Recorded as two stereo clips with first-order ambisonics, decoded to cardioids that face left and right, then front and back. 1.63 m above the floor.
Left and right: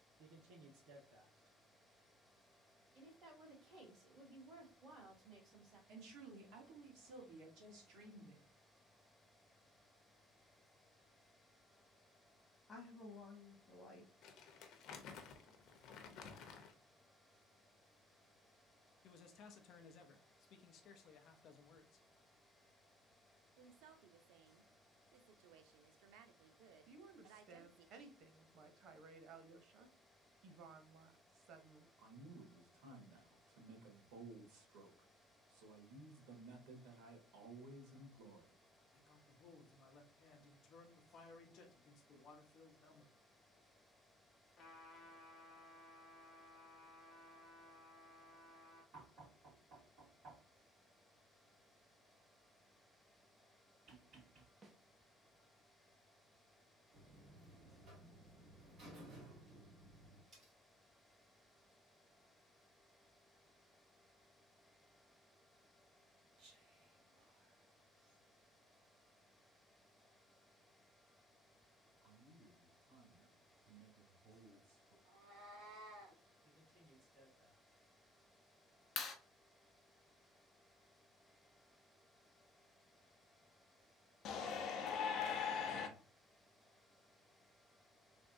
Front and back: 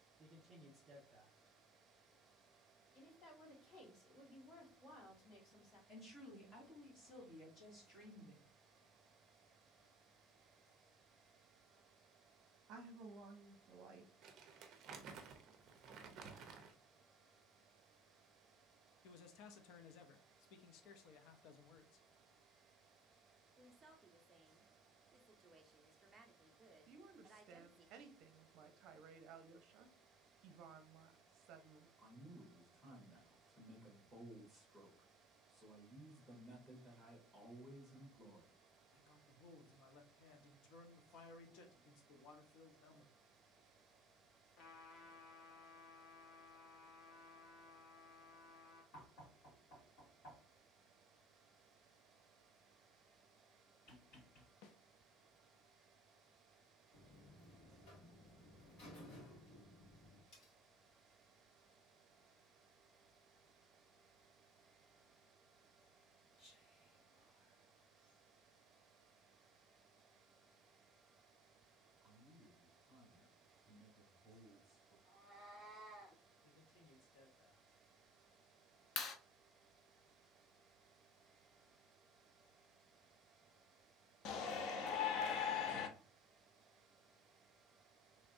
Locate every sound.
0.2 s a man speaking: 115° right, 1.4 m
2.9 s a woman speaking: 40° right, 2.5 m
5.9 s a woman speaking: 65° right, 1.8 m
12.7 s a woman speaking: 160° left, 0.7 m
14.2 s crumpling: 130° left, 0.5 m
19.0 s a man speaking: 40° left, 0.5 m
23.6 s a woman speaking: 100° right, 0.6 m
26.9 s a woman speaking: 140° right, 0.7 m
32.0 s a man speaking: 90° right, 1.5 m
38.9 s a man speaking: 35° left, 0.9 m
44.6 s a trumpet: 30° left, 0.9 m
48.9 s knocking: 35° right, 2.5 m
54.6 s a snare drum: 15° right, 0.6 m
56.9 s a buzzer: 30° right, 2 m
60.3 s cutlery clinking: 35° right, 2.0 m
66.4 s whispering: 45° right, 1.1 m
72.0 s a man speaking: 85° right, 2 m
75.0 s a cat meowing: 95° right, 1.7 m
76.4 s a man speaking: 30° right, 2 m
79.0 s a clap: 40° left, 0.5 m
84.2 s a shout: 40° left, 0.7 m